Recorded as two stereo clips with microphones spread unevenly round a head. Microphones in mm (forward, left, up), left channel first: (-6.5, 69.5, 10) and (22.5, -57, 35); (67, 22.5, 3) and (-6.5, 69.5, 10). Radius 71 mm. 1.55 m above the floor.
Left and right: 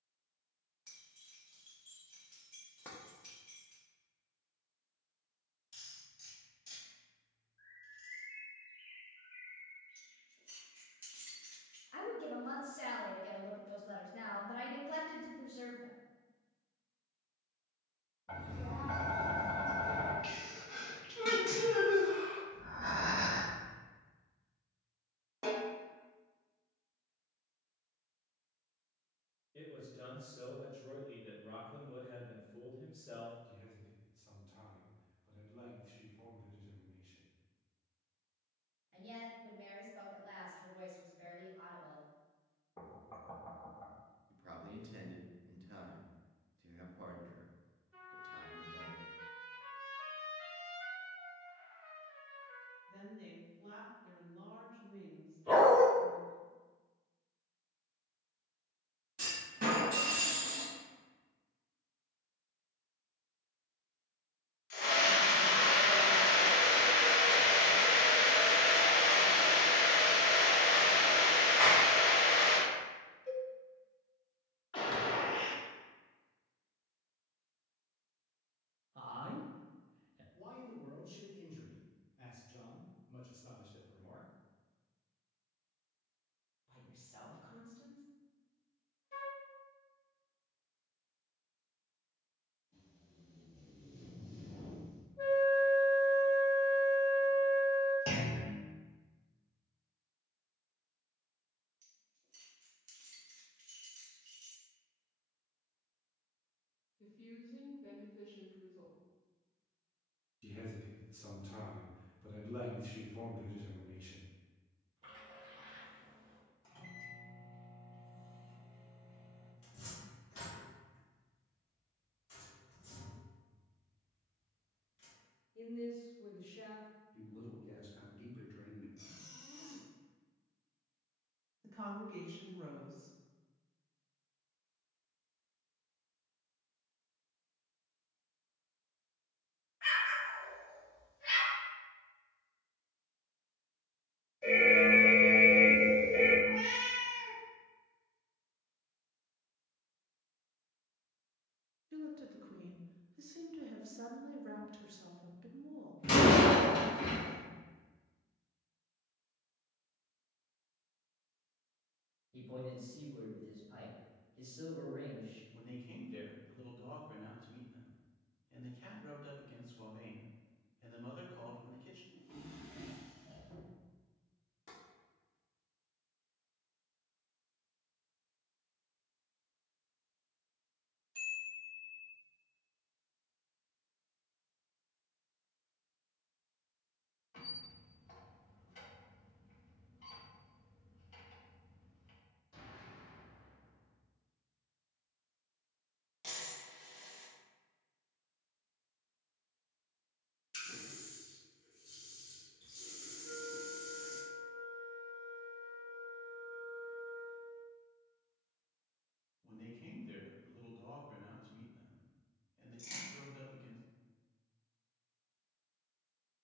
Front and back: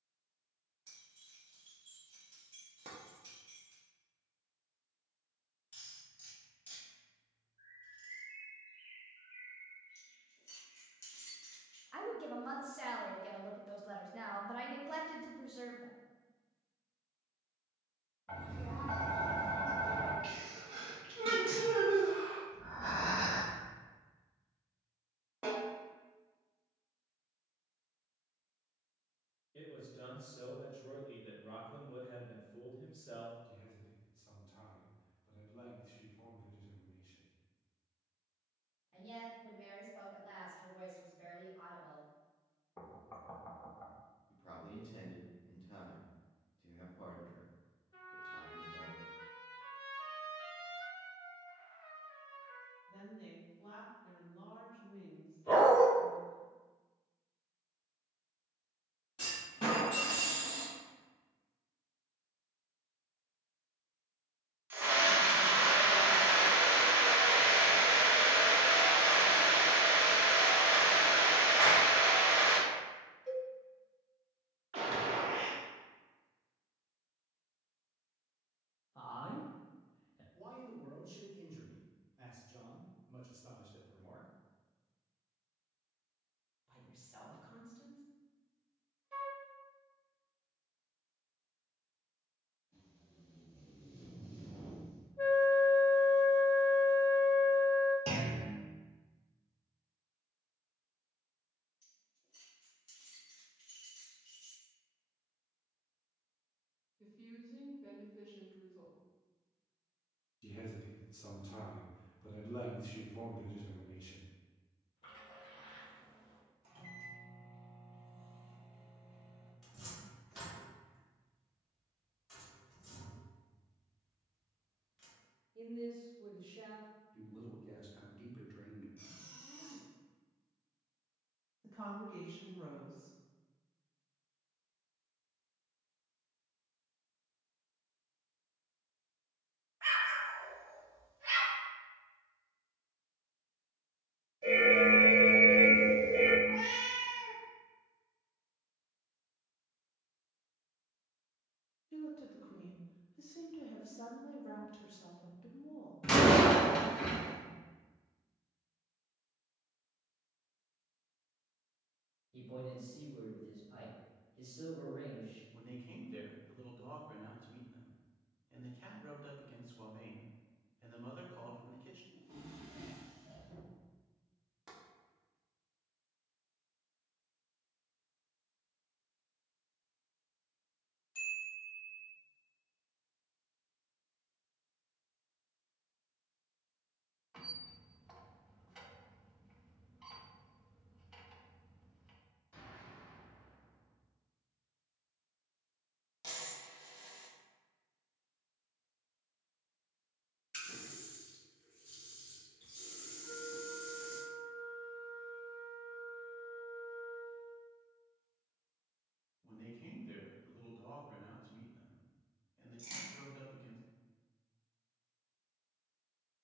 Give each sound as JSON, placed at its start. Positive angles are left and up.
{"t": 0.9, "sound": "keys jangling", "azimuth_deg": -160, "distance_m": 1.4}
{"t": 2.9, "sound": "tapping", "azimuth_deg": 180, "distance_m": 0.6}
{"t": 5.7, "sound": "cutlery clinking", "azimuth_deg": 40, "distance_m": 1.9}
{"t": 7.6, "sound": "a bird", "azimuth_deg": 150, "distance_m": 0.8}
{"t": 9.9, "sound": "keys jangling", "azimuth_deg": -45, "distance_m": 0.8}
{"t": 11.9, "sound": "a woman speaking", "azimuth_deg": 70, "distance_m": 0.6}
{"t": 18.3, "sound": "tapping", "azimuth_deg": 35, "distance_m": 1.2}
{"t": 20.2, "sound": "a sneeze", "azimuth_deg": -170, "distance_m": 0.6}
{"t": 22.5, "sound": "breathing", "azimuth_deg": -115, "distance_m": 1.4}
{"t": 25.4, "sound": "a snare drum", "azimuth_deg": -135, "distance_m": 1.1}
{"t": 29.5, "sound": "a man speaking", "azimuth_deg": 30, "distance_m": 1.8}
{"t": 33.5, "sound": "a man speaking", "azimuth_deg": 5, "distance_m": 1.6}
{"t": 38.9, "sound": "a woman speaking", "azimuth_deg": -85, "distance_m": 1.0}
{"t": 42.8, "sound": "knocking", "azimuth_deg": 30, "distance_m": 0.6}
{"t": 44.3, "sound": "a man speaking", "azimuth_deg": -90, "distance_m": 0.6}
{"t": 47.9, "sound": "a trumpet", "azimuth_deg": -5, "distance_m": 1.3}
{"t": 52.9, "sound": "a woman speaking", "azimuth_deg": -115, "distance_m": 1.5}
{"t": 55.5, "sound": "a dog barking", "azimuth_deg": -35, "distance_m": 1.2}
{"t": 59.2, "sound": "a clunk", "azimuth_deg": -90, "distance_m": 1.2}
{"t": 64.7, "sound": "a scream", "azimuth_deg": 80, "distance_m": 1.3}
{"t": 71.6, "sound": "a clap", "azimuth_deg": 10, "distance_m": 1.9}
{"t": 73.3, "sound": "a cowbell", "azimuth_deg": 70, "distance_m": 0.9}
{"t": 74.7, "sound": "a gunshot", "azimuth_deg": 155, "distance_m": 0.7}
{"t": 79.0, "sound": "a man speaking", "azimuth_deg": -110, "distance_m": 0.5}
{"t": 80.3, "sound": "a man speaking", "azimuth_deg": 75, "distance_m": 1.1}
{"t": 86.7, "sound": "a woman speaking", "azimuth_deg": 65, "distance_m": 1.6}
{"t": 89.1, "sound": "a flute", "azimuth_deg": 85, "distance_m": 0.7}
{"t": 92.7, "sound": "tape being pulled", "azimuth_deg": 30, "distance_m": 1.7}
{"t": 95.2, "sound": "a flute", "azimuth_deg": 35, "distance_m": 0.6}
{"t": 98.1, "sound": "a clunk", "azimuth_deg": 155, "distance_m": 0.7}
{"t": 101.8, "sound": "keys jangling", "azimuth_deg": -90, "distance_m": 0.7}
{"t": 107.0, "sound": "a woman speaking", "azimuth_deg": 65, "distance_m": 1.3}
{"t": 110.4, "sound": "a man speaking", "azimuth_deg": 0, "distance_m": 1.7}
{"t": 115.0, "sound": "a splash", "azimuth_deg": -50, "distance_m": 0.8}
{"t": 116.6, "sound": "a microwave", "azimuth_deg": 170, "distance_m": 0.9}
{"t": 119.6, "sound": "a cupboard door", "azimuth_deg": 60, "distance_m": 1.6}
{"t": 125.5, "sound": "a woman speaking", "azimuth_deg": 120, "distance_m": 0.8}
{"t": 127.1, "sound": "a man speaking", "azimuth_deg": 60, "distance_m": 1.6}
{"t": 129.0, "sound": "a zipper", "azimuth_deg": 40, "distance_m": 0.9}
{"t": 131.6, "sound": "a woman speaking", "azimuth_deg": -145, "distance_m": 0.8}
{"t": 139.8, "sound": "an explosion", "azimuth_deg": 95, "distance_m": 0.8}
{"t": 144.4, "sound": "an alarm", "azimuth_deg": 170, "distance_m": 0.9}
{"t": 146.4, "sound": "a cat meowing", "azimuth_deg": -175, "distance_m": 1.1}
{"t": 151.9, "sound": "a woman speaking", "azimuth_deg": -70, "distance_m": 0.5}
{"t": 156.0, "sound": "a door slam", "azimuth_deg": 50, "distance_m": 0.9}
{"t": 162.3, "sound": "a man speaking", "azimuth_deg": -155, "distance_m": 1.3}
{"t": 165.5, "sound": "a man speaking", "azimuth_deg": 75, "distance_m": 1.0}
{"t": 172.1, "sound": "a drawer", "azimuth_deg": -165, "distance_m": 0.9}
{"t": 174.7, "sound": "tapping", "azimuth_deg": 65, "distance_m": 0.9}
{"t": 181.2, "sound": "a chime", "azimuth_deg": -35, "distance_m": 0.8}
{"t": 187.3, "sound": "a squeak", "azimuth_deg": 70, "distance_m": 0.6}
{"t": 192.5, "sound": "an explosion", "azimuth_deg": 40, "distance_m": 1.8}
{"t": 196.2, "sound": "a dropped coin", "azimuth_deg": 0, "distance_m": 1.9}
{"t": 200.5, "sound": "a running tap", "azimuth_deg": 40, "distance_m": 0.8}
{"t": 203.2, "sound": "a flute", "azimuth_deg": 55, "distance_m": 2.0}
{"t": 209.4, "sound": "a man speaking", "azimuth_deg": 30, "distance_m": 1.5}
{"t": 212.8, "sound": "a crack", "azimuth_deg": 125, "distance_m": 0.9}